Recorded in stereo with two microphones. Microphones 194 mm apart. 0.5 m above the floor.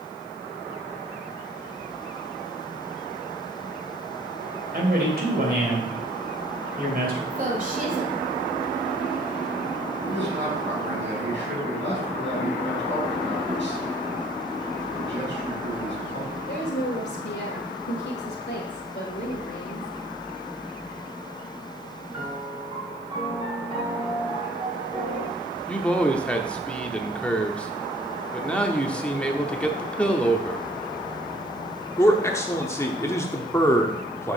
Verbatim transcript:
I'm ready too, I am. Your master. Faux shizzle. It is not proper that he should be left without even a talking about this. The gesture for his point. There is no Robespierre who keeps his place, but the wind reigns. You've always had speed and curves, but now you seem able to get the pill over. Your Excellency, it is the bird.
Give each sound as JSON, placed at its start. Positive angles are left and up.
{"t": 4.7, "sound": "a man speaking", "side_deg": -50, "distance_m": 2.5}
{"t": 7.3, "sound": "a woman speaking", "side_deg": -45, "distance_m": 1.9}
{"t": 10.1, "sound": "a man speaking", "side_deg": -70, "distance_m": 4.5}
{"t": 16.5, "sound": "a woman speaking", "side_deg": 60, "distance_m": 1.4}
{"t": 22.1, "sound": "a piano", "side_deg": -25, "distance_m": 3.0}
{"t": 25.7, "sound": "a man speaking", "side_deg": 5, "distance_m": 0.8}
{"t": 32.0, "sound": "a man speaking", "side_deg": 15, "distance_m": 0.7}